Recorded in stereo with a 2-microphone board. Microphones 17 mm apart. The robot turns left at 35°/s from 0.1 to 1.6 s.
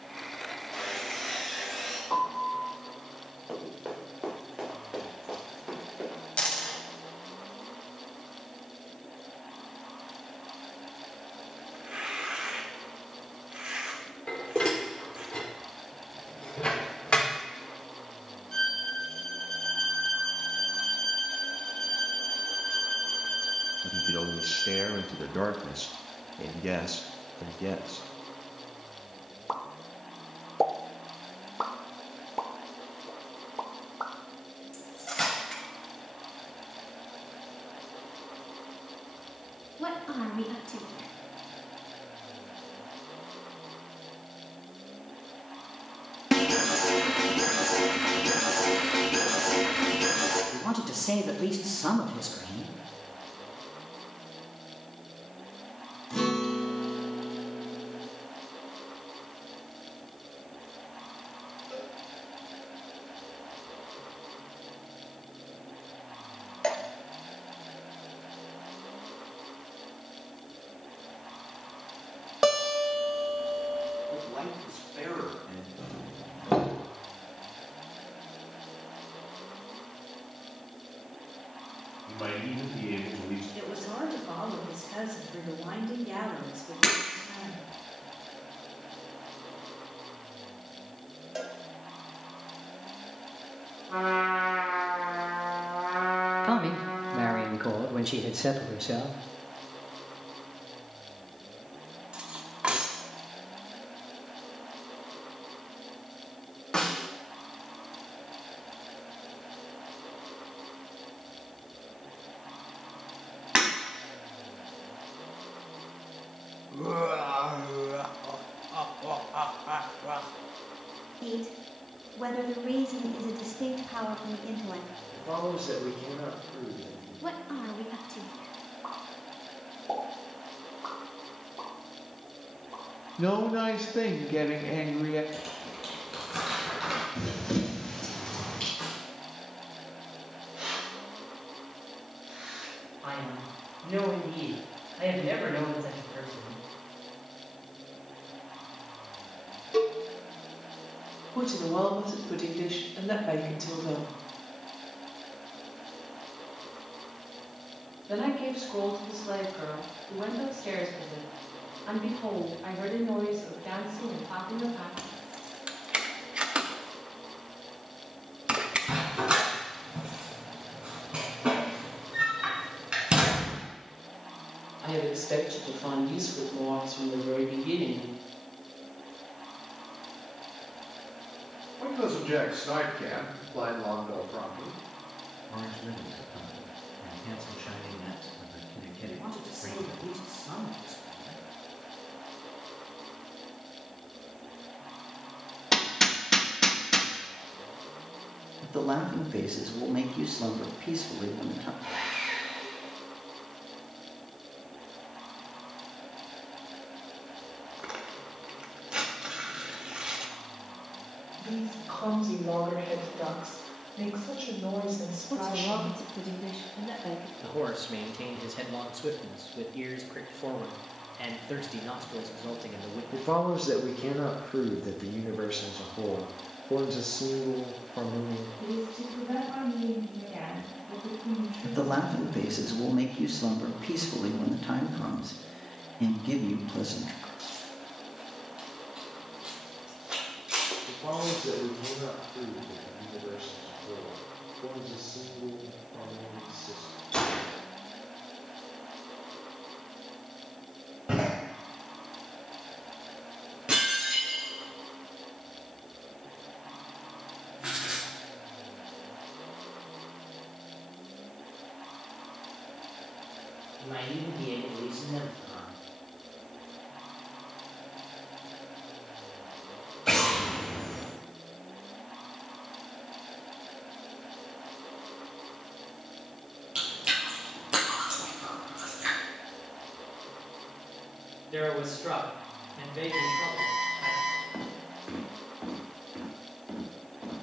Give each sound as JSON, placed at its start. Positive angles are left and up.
{"t": 0.7, "sound": "sawing", "azimuth_deg": 20, "distance_m": 1.9}
{"t": 2.1, "sound": "a piano", "side_deg": 50, "distance_m": 1.2}
{"t": 3.5, "sound": "running footsteps", "side_deg": -20, "distance_m": 3.5}
{"t": 6.4, "sound": "a dropped coin", "side_deg": 75, "distance_m": 1.4}
{"t": 11.7, "sound": "tearing paper", "side_deg": -80, "distance_m": 1.0}
{"t": 14.3, "sound": "dishes clattering", "side_deg": 75, "distance_m": 1.3}
{"t": 18.5, "sound": "a violin", "side_deg": 30, "distance_m": 1.2}
{"t": 23.8, "sound": "a man speaking", "side_deg": 15, "distance_m": 0.6}
{"t": 29.5, "sound": "a pop", "side_deg": 20, "distance_m": 0.6}
{"t": 34.7, "sound": "cutlery clinking", "side_deg": 25, "distance_m": 2.0}
{"t": 39.8, "sound": "a woman speaking", "side_deg": 50, "distance_m": 1.2}
{"t": 46.3, "sound": "an alarm", "side_deg": 0, "distance_m": 1.1}
{"t": 50.5, "sound": "a woman speaking", "side_deg": 10, "distance_m": 1.2}
{"t": 56.1, "sound": "a guitar", "side_deg": 25, "distance_m": 1.1}
{"t": 61.7, "sound": "a cowbell", "side_deg": -30, "distance_m": 2.0}
{"t": 66.6, "sound": "dripping", "side_deg": 50, "distance_m": 0.6}
{"t": 72.4, "sound": "a guitar", "side_deg": -20, "distance_m": 1.0}
{"t": 74.1, "sound": "a man speaking", "side_deg": -80, "distance_m": 4.5}
{"t": 75.8, "sound": "a doorbell", "side_deg": 20, "distance_m": 1.5}
{"t": 82.1, "sound": "a man speaking", "side_deg": 40, "distance_m": 1.7}
{"t": 83.5, "sound": "a woman speaking", "side_deg": -50, "distance_m": 2.0}
{"t": 86.8, "sound": "breaking glass", "side_deg": 20, "distance_m": 2.0}
{"t": 91.3, "sound": "a cowbell", "side_deg": -15, "distance_m": 0.9}
{"t": 93.9, "sound": "a trumpet", "side_deg": -60, "distance_m": 4.0}
{"t": 96.4, "sound": "a man speaking", "side_deg": -25, "distance_m": 0.8}
{"t": 102.1, "sound": "cutlery clinking", "side_deg": -80, "distance_m": 0.6}
{"t": 106.7, "sound": "a snare drum", "side_deg": 45, "distance_m": 1.8}
{"t": 113.5, "sound": "breaking glass", "side_deg": -65, "distance_m": 2.5}
{"t": 116.7, "sound": "laughter", "side_deg": -55, "distance_m": 0.6}
{"t": 121.2, "sound": "a woman speaking", "side_deg": -25, "distance_m": 1.0}
{"t": 125.1, "sound": "a man speaking", "side_deg": -75, "distance_m": 3.0}
{"t": 127.2, "sound": "a woman speaking", "side_deg": 35, "distance_m": 0.8}
{"t": 128.8, "sound": "a pop", "side_deg": -35, "distance_m": 1.7}
{"t": 133.2, "sound": "a woman speaking", "side_deg": 40, "distance_m": 0.7}
{"t": 135.3, "sound": "crumpling", "side_deg": -20, "distance_m": 3.5}
{"t": 137.2, "sound": "running footsteps", "side_deg": 25, "distance_m": 1.7}
{"t": 138.8, "sound": "a snare drum", "side_deg": -20, "distance_m": 3.5}
{"t": 140.5, "sound": "keys jangling", "side_deg": -80, "distance_m": 3.5}
{"t": 143.0, "sound": "a man speaking", "side_deg": -75, "distance_m": 4.0}
{"t": 149.7, "sound": "a cowbell", "side_deg": 5, "distance_m": 1.3}
{"t": 151.3, "sound": "a woman speaking", "side_deg": 20, "distance_m": 1.7}
{"t": 158.1, "sound": "a woman speaking", "side_deg": -80, "distance_m": 4.5}
{"t": 165.0, "sound": "keys jangling", "side_deg": -65, "distance_m": 0.5}
{"t": 168.9, "sound": "a dog barking", "side_deg": -80, "distance_m": 1.9}
{"t": 174.8, "sound": "a woman speaking", "side_deg": -55, "distance_m": 4.5}
{"t": 181.8, "sound": "a man speaking", "side_deg": -70, "distance_m": 4.0}
{"t": 185.5, "sound": "a man speaking", "side_deg": 50, "distance_m": 2.0}
{"t": 189.1, "sound": "a woman speaking", "side_deg": -30, "distance_m": 1.8}
{"t": 195.7, "sound": "hammering", "side_deg": 20, "distance_m": 0.6}
{"t": 198.6, "sound": "a man speaking", "side_deg": -65, "distance_m": 1.2}
{"t": 201.8, "sound": "sawing", "side_deg": -10, "distance_m": 3.0}
{"t": 207.8, "sound": "tearing paper", "side_deg": -50, "distance_m": 0.7}
{"t": 211.4, "sound": "a woman speaking", "side_deg": -80, "distance_m": 3.5}
{"t": 215.3, "sound": "a woman speaking", "side_deg": 50, "distance_m": 0.8}
{"t": 217.4, "sound": "a man speaking", "side_deg": 0, "distance_m": 0.8}
{"t": 223.1, "sound": "a man speaking", "side_deg": 25, "distance_m": 0.7}
{"t": 228.6, "sound": "a woman speaking", "side_deg": -65, "distance_m": 4.5}
{"t": 231.6, "sound": "a man speaking", "side_deg": -5, "distance_m": 1.1}
{"t": 237.2, "sound": "footsteps", "side_deg": -15, "distance_m": 1.8}
{"t": 240.9, "sound": "a man speaking", "side_deg": -75, "distance_m": 1.8}
{"t": 247.1, "sound": "a gunshot", "side_deg": 55, "distance_m": 0.8}
{"t": 251.1, "sound": "a door slam", "side_deg": -70, "distance_m": 2.5}
{"t": 253.7, "sound": "dishes clattering", "side_deg": -65, "distance_m": 2.5}
{"t": 257.6, "sound": "writing", "side_deg": -45, "distance_m": 1.7}
{"t": 263.8, "sound": "a man speaking", "side_deg": -80, "distance_m": 3.5}
{"t": 270.1, "sound": "an explosion", "side_deg": 20, "distance_m": 1.8}
{"t": 276.8, "sound": "chewing", "side_deg": -60, "distance_m": 3.5}
{"t": 281.5, "sound": "a man speaking", "side_deg": -30, "distance_m": 3.0}
{"t": 283.1, "sound": "an alarm clock", "side_deg": -70, "distance_m": 3.5}
{"t": 284.5, "sound": "footsteps", "side_deg": -45, "distance_m": 2.5}